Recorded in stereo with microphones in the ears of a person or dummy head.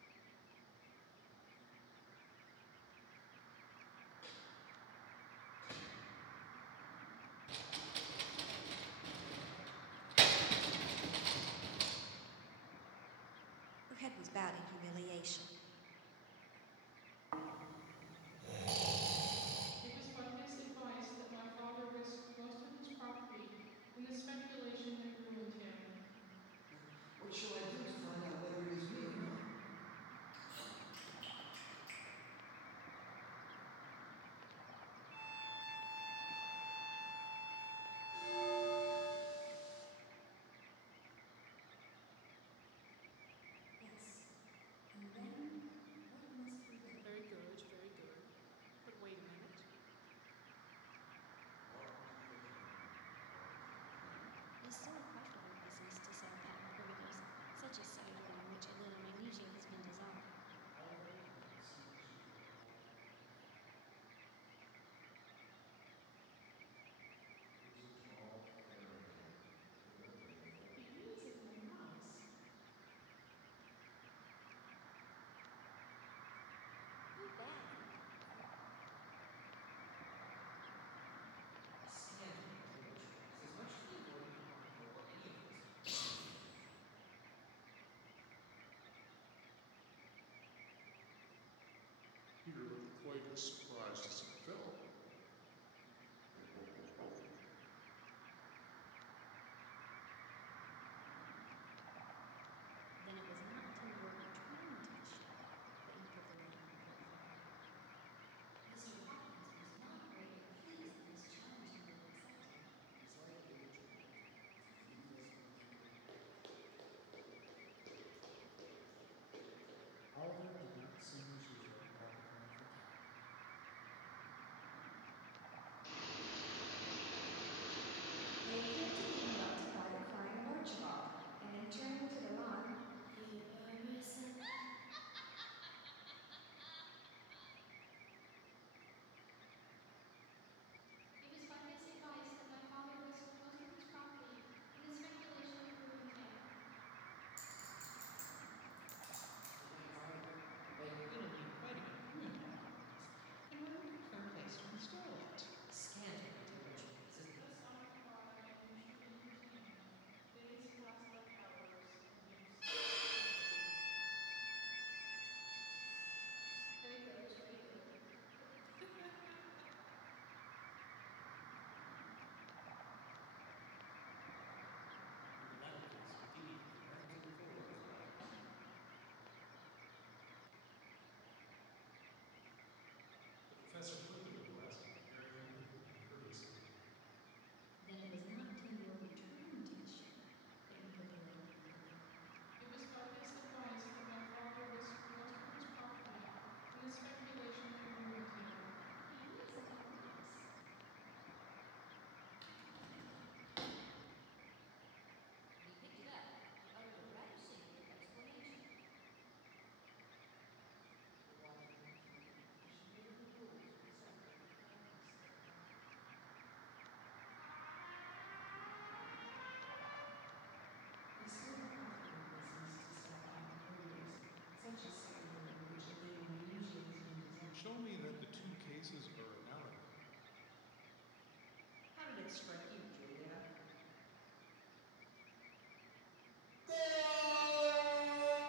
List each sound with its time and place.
4.2 s a microwave: 15° left (ahead or behind), 1.0 m
7.5 s a rattle: 35° right (ahead or behind), 0.6 m
13.9 s a woman speaking: 60° right (ahead or behind), 0.5 m
17.3 s snoring: 60° right (ahead or behind), 0.9 m
19.8 s a woman speaking: 20° right (ahead or behind), 2.5 m
26.7 s a man speaking: 15° right (ahead or behind), 2.5 m
30.3 s chewing: 15° right (ahead or behind), 3 m
35.1 s a violin: 15° right (ahead or behind), 0.7 m
38.1 s a bell: 10° right (ahead or behind), 3.5 m
43.8 s a woman speaking: 35° left (ahead or behind), 1.9 m
47.0 s a woman speaking: 75° right (ahead or behind), 0.6 m
51.6 s a man speaking: 20° right (ahead or behind), 3.5 m
54.6 s a woman speaking: 75° right (ahead or behind), 0.6 m
60.7 s a man speaking: 5° right (ahead or behind), 2.5 m
67.6 s a man speaking: 20° left (ahead or behind), 3.5 m
70.8 s a woman speaking: 20° left (ahead or behind), 1.0 m
77.2 s a woman speaking: 20° left (ahead or behind), 0.6 m
81.8 s a man speaking: 25° right (ahead or behind), 2.5 m
85.8 s an explosion: 30° left (ahead or behind), 0.6 m
92.5 s a man speaking: 55° right (ahead or behind), 0.9 m
96.3 s knocking: 70° right (ahead or behind), 0.5 m
103.0 s a woman speaking: 65° right (ahead or behind), 0.7 m
108.7 s a woman speaking: 60° right (ahead or behind), 3.5 m
112.8 s a man speaking: 70° right (ahead or behind), 2 m
116.1 s running footsteps: 30° right (ahead or behind), 1.7 m; by 119.9 s 50° right (ahead or behind), 4.5 m
120.1 s a man speaking: 55° left (ahead or behind), 0.7 m
125.8 s boiling: 20° left (ahead or behind), 3 m
128.4 s a woman speaking: 30° right (ahead or behind), 1.5 m
132.9 s singing: 15° right (ahead or behind), 2.5 m
134.4 s a giggle: 5° right (ahead or behind), 1.0 m
141.2 s a woman speaking: 10° right (ahead or behind), 3.5 m
147.4 s a clink: 40° right (ahead or behind), 1.5 m
149.6 s a woman speaking: 25° right (ahead or behind), 1.4 m
151.1 s a woman speaking: 35° left (ahead or behind), 1.3 m
155.7 s a man speaking: 80° right, 1.6 m
157.4 s a woman speaking: 25° right (ahead or behind), 3.5 m
162.6 s a violin: 5° left (ahead or behind), 1.5 m
166.8 s a woman speaking: 10° right (ahead or behind), 3.5 m
168.6 s laughter: 80° right, 1.3 m
175.4 s a man speaking: 50° left (ahead or behind), 1.1 m
178.2 s a snare drum: 5° left (ahead or behind), 1.5 m
183.5 s a man speaking: 70° right (ahead or behind), 2.5 m
187.8 s a woman speaking: 60° left (ahead or behind), 1.3 m
192.6 s a woman speaking: 50° left (ahead or behind), 2.0 m
199.1 s a woman speaking: 80° right, 1.2 m
202.4 s a drawer: 15° right (ahead or behind), 0.7 m
205.6 s a woman speaking: 20° right (ahead or behind), 0.9 m
211.3 s a woman speaking: 5° right (ahead or behind), 2 m
217.2 s a trumpet: 65° left (ahead or behind), 0.8 m
221.2 s a woman speaking: 20° left (ahead or behind), 2.5 m
227.5 s a man speaking: 50° left (ahead or behind), 0.7 m
231.9 s a woman speaking: 55° right (ahead or behind), 1.3 m
236.7 s a shout: 75° right (ahead or behind), 1.5 m